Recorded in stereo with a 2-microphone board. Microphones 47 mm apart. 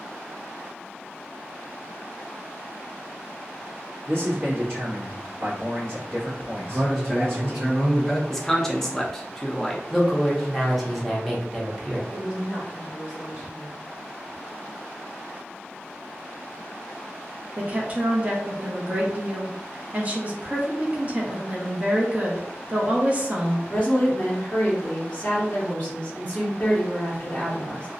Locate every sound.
4.1 s a man speaking: 50° right (ahead or behind), 1.1 m
6.7 s a man speaking: 10° right (ahead or behind), 1.0 m
8.3 s a man speaking: 5° left (ahead or behind), 0.5 m
9.9 s a woman speaking: centre (ahead or behind), 0.8 m
12.1 s a woman speaking: 30° right (ahead or behind), 0.8 m
17.6 s a woman speaking: 35° right (ahead or behind), 0.7 m
23.7 s a woman speaking: 20° left (ahead or behind), 0.7 m